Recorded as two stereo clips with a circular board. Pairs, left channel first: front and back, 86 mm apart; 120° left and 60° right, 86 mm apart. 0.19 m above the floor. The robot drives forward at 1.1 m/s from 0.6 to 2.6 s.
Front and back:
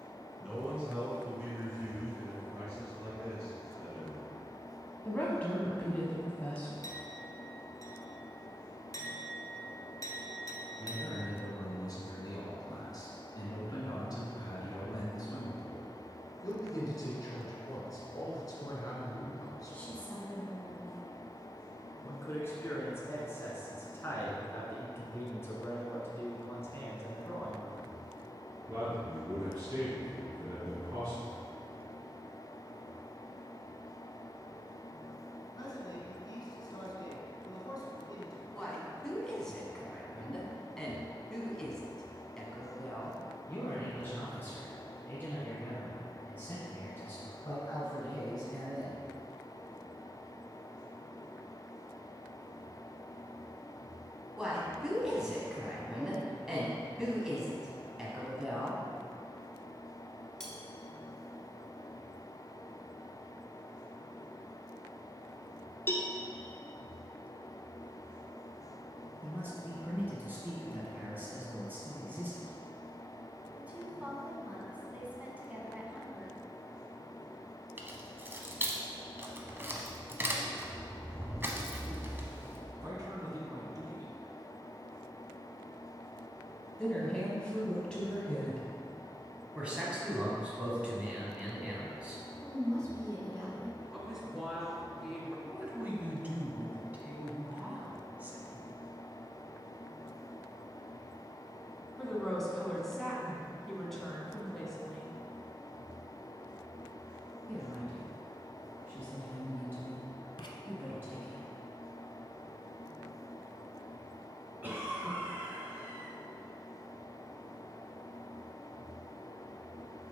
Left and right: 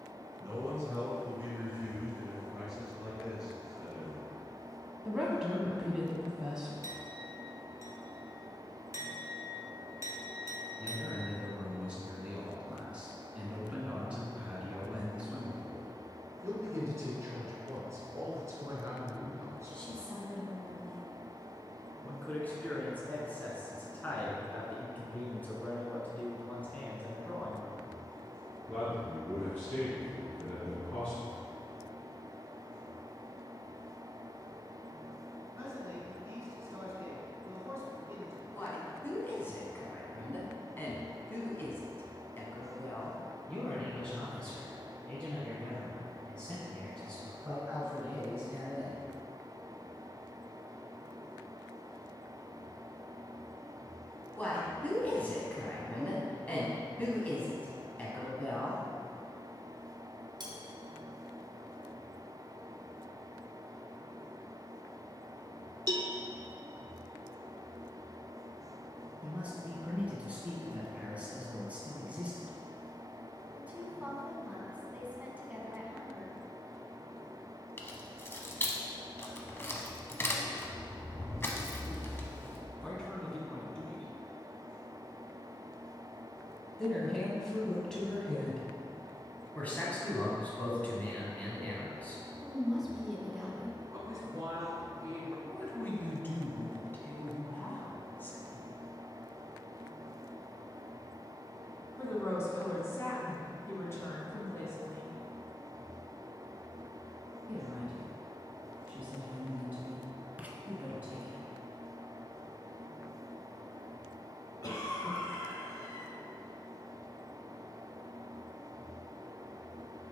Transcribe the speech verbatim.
No one's help will be refused in a crisis like this, said Emily. The rapporteur repeated the professor. Later ended the room was nearly all glass, and opened onto the patio and the swimming pool. You'll begin to take charge at once. All that's going to happen to you. She sounded lonely. One could experience excess satiety without the inconvenience of learning what to do with one's hands and drawing. Gladly we would have stayed if it had been possible. Presently, the east starts big, and the horse will begin. Why, who is it, Karen? And who is it? Echo, you are an English officer, agent of your government, and sent here to support Alfred Hayes, Canada. Why, who is it, Karen? And who is it? Echo Bell. You must be permitted to speak of that Paris as though it still existed. The two following months they spent together at Harvard. Then her hand flew up to her head. Where sex belongs both to man and animals. We must be in the alley. What was wild game? What will you do with the table you have? Said he. For the rose-colored satin, he returned complacently. Yes, I do. She said handing it to me. You better take it.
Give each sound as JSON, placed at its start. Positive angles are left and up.
{"t": 0.4, "sound": "a man speaking", "azimuth_deg": -100, "distance_m": 2.5}
{"t": 5.0, "sound": "a woman speaking", "azimuth_deg": 0, "distance_m": 1.0}
{"t": 6.8, "sound": "a clink", "azimuth_deg": -25, "distance_m": 1.1}
{"t": 10.8, "sound": "a man speaking", "azimuth_deg": 10, "distance_m": 2.0}
{"t": 16.4, "sound": "a man speaking", "azimuth_deg": -20, "distance_m": 1.9}
{"t": 19.7, "sound": "a woman speaking", "azimuth_deg": 55, "distance_m": 1.5}
{"t": 22.0, "sound": "a man speaking", "azimuth_deg": 55, "distance_m": 1.7}
{"t": 28.7, "sound": "a man speaking", "azimuth_deg": 180, "distance_m": 2.5}
{"t": 35.5, "sound": "a man speaking", "azimuth_deg": -15, "distance_m": 1.6}
{"t": 38.5, "sound": "a woman speaking", "azimuth_deg": 80, "distance_m": 1.4}
{"t": 43.5, "sound": "a man speaking", "azimuth_deg": 50, "distance_m": 1.4}
{"t": 47.4, "sound": "a man speaking", "azimuth_deg": -15, "distance_m": 2.5}
{"t": 54.4, "sound": "a woman speaking", "azimuth_deg": 115, "distance_m": 1.2}
{"t": 60.4, "sound": "cutlery clinking", "azimuth_deg": -85, "distance_m": 1.5}
{"t": 65.9, "sound": "a cowbell", "azimuth_deg": -55, "distance_m": 0.6}
{"t": 69.2, "sound": "a man speaking", "azimuth_deg": -125, "distance_m": 1.2}
{"t": 73.5, "sound": "a woman speaking", "azimuth_deg": -120, "distance_m": 1.2}
{"t": 77.8, "sound": "keys jangling", "azimuth_deg": 145, "distance_m": 0.7}
{"t": 82.8, "sound": "a man speaking", "azimuth_deg": -165, "distance_m": 1.7}
{"t": 86.8, "sound": "a woman speaking", "azimuth_deg": 50, "distance_m": 1.4}
{"t": 89.5, "sound": "a man speaking", "azimuth_deg": 135, "distance_m": 1.5}
{"t": 92.4, "sound": "a woman speaking", "azimuth_deg": -150, "distance_m": 1.7}
{"t": 93.9, "sound": "a woman speaking", "azimuth_deg": -95, "distance_m": 1.8}
{"t": 95.5, "sound": "a woman speaking", "azimuth_deg": 140, "distance_m": 1.1}
{"t": 102.0, "sound": "a woman speaking", "azimuth_deg": 85, "distance_m": 1.5}
{"t": 107.5, "sound": "a woman speaking", "azimuth_deg": -125, "distance_m": 1.5}
{"t": 110.4, "sound": "writing", "azimuth_deg": 10, "distance_m": 0.7}
{"t": 114.6, "sound": "a cough", "azimuth_deg": 120, "distance_m": 1.9}